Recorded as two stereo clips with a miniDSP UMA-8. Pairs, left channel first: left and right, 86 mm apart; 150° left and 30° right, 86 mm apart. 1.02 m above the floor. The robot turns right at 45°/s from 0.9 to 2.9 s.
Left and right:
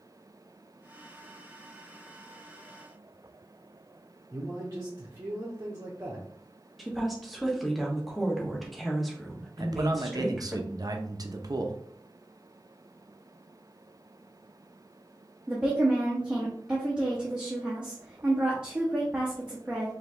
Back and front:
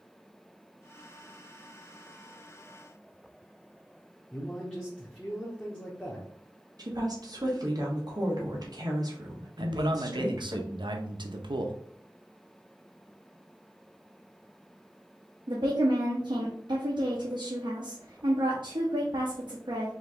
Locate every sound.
4.3 s a man speaking: 135° right, 1.0 m
6.8 s a woman speaking: straight ahead, 1.3 m
9.6 s a man speaking: 50° right, 0.7 m
15.5 s a woman speaking: 10° right, 1.0 m